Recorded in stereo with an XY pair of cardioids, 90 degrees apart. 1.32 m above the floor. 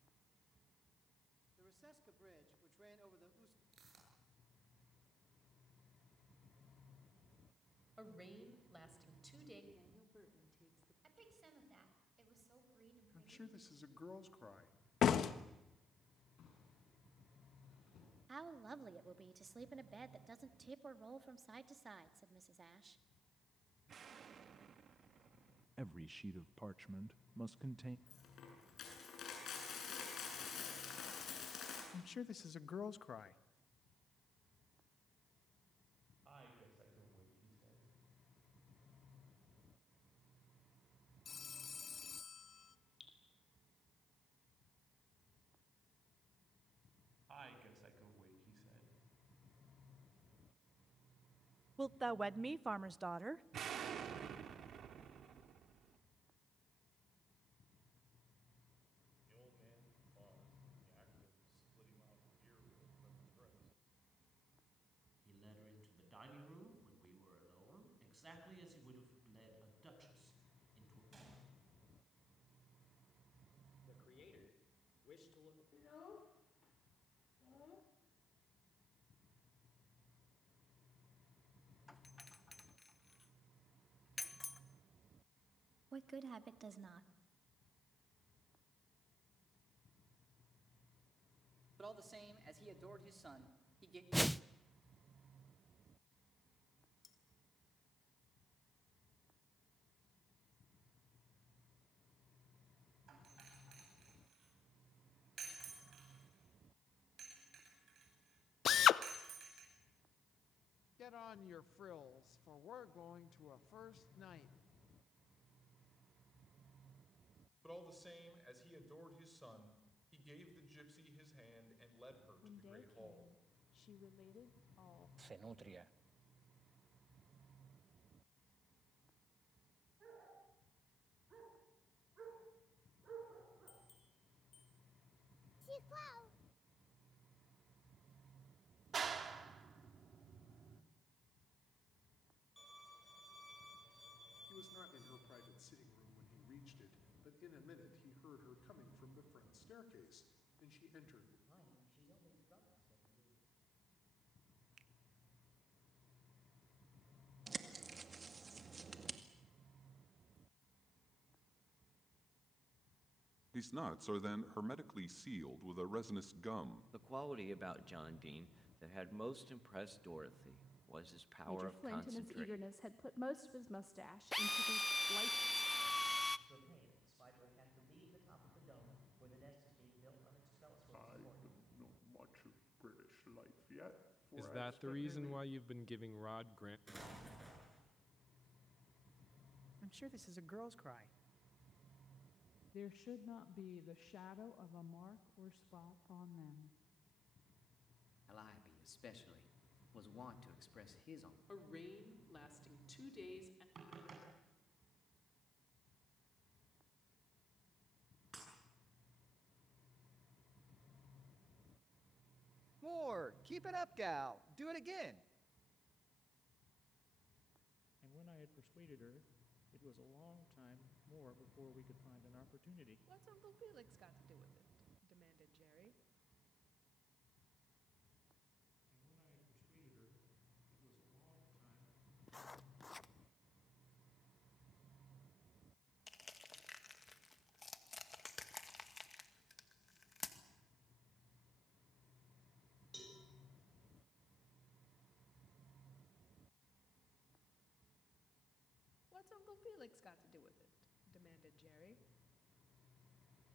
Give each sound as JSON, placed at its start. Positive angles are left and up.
{"t": 1.6, "sound": "a man speaking", "azimuth_deg": -15, "distance_m": 3.5}
{"t": 3.7, "sound": "a pop", "azimuth_deg": -50, "distance_m": 9.5}
{"t": 8.0, "sound": "a woman speaking", "azimuth_deg": -5, "distance_m": 5.5}
{"t": 9.7, "sound": "a woman speaking", "azimuth_deg": 5, "distance_m": 3.5}
{"t": 11.0, "sound": "a woman speaking", "azimuth_deg": -35, "distance_m": 6.0}
{"t": 13.1, "sound": "a man speaking", "azimuth_deg": 30, "distance_m": 3.0}
{"t": 15.0, "sound": "a door slam", "azimuth_deg": 65, "distance_m": 1.4}
{"t": 16.4, "sound": "a drawer", "azimuth_deg": 70, "distance_m": 9.0}
{"t": 18.3, "sound": "a woman speaking", "azimuth_deg": -35, "distance_m": 2.0}
{"t": 23.9, "sound": "an explosion", "azimuth_deg": -55, "distance_m": 1.8}
{"t": 25.8, "sound": "a man speaking", "azimuth_deg": -15, "distance_m": 0.5}
{"t": 28.1, "sound": "a dropped coin", "azimuth_deg": 65, "distance_m": 8.5}
{"t": 31.9, "sound": "a man speaking", "azimuth_deg": 55, "distance_m": 1.3}
{"t": 36.2, "sound": "a woman speaking", "azimuth_deg": -40, "distance_m": 5.5}
{"t": 41.2, "sound": "a phone ringing", "azimuth_deg": 50, "distance_m": 1.1}
{"t": 43.0, "sound": "dripping", "azimuth_deg": 45, "distance_m": 4.5}
{"t": 47.3, "sound": "a woman speaking", "azimuth_deg": -50, "distance_m": 6.5}
{"t": 51.8, "sound": "a woman speaking", "azimuth_deg": -20, "distance_m": 0.8}
{"t": 53.5, "sound": "an explosion", "azimuth_deg": -70, "distance_m": 2.0}
{"t": 59.3, "sound": "a man speaking", "azimuth_deg": -10, "distance_m": 7.5}
{"t": 65.2, "sound": "a man speaking", "azimuth_deg": -25, "distance_m": 8.5}
{"t": 71.1, "sound": "a gunshot", "azimuth_deg": -40, "distance_m": 8.0}
{"t": 73.9, "sound": "a man speaking", "azimuth_deg": 60, "distance_m": 5.0}
{"t": 75.7, "sound": "a child speaking", "azimuth_deg": 55, "distance_m": 2.0}
{"t": 81.9, "sound": "a doorbell", "azimuth_deg": 15, "distance_m": 1.4}
{"t": 85.9, "sound": "a woman speaking", "azimuth_deg": -45, "distance_m": 2.0}
{"t": 91.8, "sound": "a man speaking", "azimuth_deg": -30, "distance_m": 3.5}
{"t": 94.1, "sound": "a whoosh", "azimuth_deg": 0, "distance_m": 0.5}
{"t": 97.0, "sound": "cutlery clinking", "azimuth_deg": 50, "distance_m": 2.5}
{"t": 103.1, "sound": "a doorbell", "azimuth_deg": -60, "distance_m": 9.5}
{"t": 108.7, "sound": "a drill", "azimuth_deg": 70, "distance_m": 0.7}
{"t": 111.0, "sound": "a woman speaking", "azimuth_deg": 70, "distance_m": 0.9}
{"t": 117.6, "sound": "a man speaking", "azimuth_deg": 0, "distance_m": 5.5}
{"t": 122.4, "sound": "a woman speaking", "azimuth_deg": 65, "distance_m": 1.8}
{"t": 125.2, "sound": "a man speaking", "azimuth_deg": -35, "distance_m": 1.2}
{"t": 130.0, "sound": "a dog barking", "azimuth_deg": -50, "distance_m": 6.5}
{"t": 133.7, "sound": "a bell", "azimuth_deg": 50, "distance_m": 7.5}
{"t": 135.6, "sound": "a child speaking", "azimuth_deg": 25, "distance_m": 0.7}
{"t": 138.9, "sound": "a clap", "azimuth_deg": -50, "distance_m": 2.5}
{"t": 142.6, "sound": "a violin", "azimuth_deg": 5, "distance_m": 5.0}
{"t": 144.5, "sound": "a man speaking", "azimuth_deg": 70, "distance_m": 4.0}
{"t": 151.5, "sound": "a man speaking", "azimuth_deg": 15, "distance_m": 5.5}
{"t": 154.8, "sound": "a finger snap", "azimuth_deg": -65, "distance_m": 0.9}
{"t": 157.5, "sound": "a bird", "azimuth_deg": -35, "distance_m": 2.0}
{"t": 163.5, "sound": "a man speaking", "azimuth_deg": -10, "distance_m": 1.3}
{"t": 166.9, "sound": "a man speaking", "azimuth_deg": -10, "distance_m": 1.8}
{"t": 171.5, "sound": "a woman speaking", "azimuth_deg": 10, "distance_m": 1.3}
{"t": 174.3, "sound": "a drill", "azimuth_deg": 10, "distance_m": 1.2}
{"t": 176.5, "sound": "a man speaking", "azimuth_deg": -30, "distance_m": 5.5}
{"t": 180.9, "sound": "a man speaking", "azimuth_deg": 25, "distance_m": 2.5}
{"t": 184.4, "sound": "a man speaking", "azimuth_deg": 10, "distance_m": 0.6}
{"t": 186.9, "sound": "an explosion", "azimuth_deg": -10, "distance_m": 9.0}
{"t": 189.8, "sound": "a man speaking", "azimuth_deg": -10, "distance_m": 0.9}
{"t": 192.7, "sound": "a woman speaking", "azimuth_deg": 70, "distance_m": 1.2}
{"t": 198.3, "sound": "a man speaking", "azimuth_deg": 55, "distance_m": 3.0}
{"t": 201.5, "sound": "a woman speaking", "azimuth_deg": 30, "distance_m": 4.5}
{"t": 203.8, "sound": "knocking", "azimuth_deg": -50, "distance_m": 9.0}
{"t": 208.3, "sound": "breaking glass", "azimuth_deg": -25, "distance_m": 9.5}
{"t": 212.8, "sound": "a woman speaking", "azimuth_deg": -25, "distance_m": 0.8}
{"t": 218.0, "sound": "a man speaking", "azimuth_deg": 40, "distance_m": 1.3}
{"t": 223.1, "sound": "a woman speaking", "azimuth_deg": -65, "distance_m": 1.8}
{"t": 228.9, "sound": "a man speaking", "azimuth_deg": 10, "distance_m": 10.0}
{"t": 232.3, "sound": "writing", "azimuth_deg": 25, "distance_m": 0.7}
{"t": 236.1, "sound": "crushing", "azimuth_deg": 25, "distance_m": 2.0}
{"t": 242.9, "sound": "a cowbell", "azimuth_deg": 0, "distance_m": 8.5}
{"t": 249.1, "sound": "a woman speaking", "azimuth_deg": 40, "distance_m": 2.0}